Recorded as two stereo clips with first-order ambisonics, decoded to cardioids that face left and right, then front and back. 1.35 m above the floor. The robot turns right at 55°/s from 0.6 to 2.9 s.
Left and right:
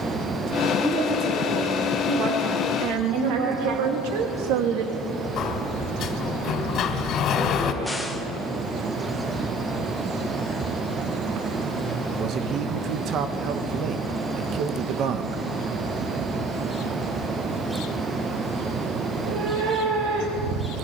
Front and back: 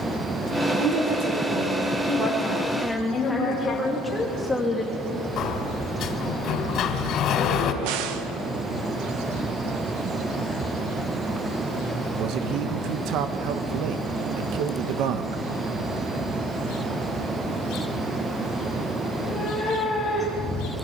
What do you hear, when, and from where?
0.8 s a woman speaking: 170° left, 3.5 m; by 3.8 s 70° right, 3.5 m
2.8 s a woman speaking: 90° right, 2.5 m; by 5.0 s 85° right, 2.5 m
5.4 s a sliding door: 45° left, 2.5 m
7.8 s a crack: straight behind, 1.4 m
12.2 s a man speaking: 140° right, 1.4 m
19.1 s a cat meowing: 100° right, 5.5 m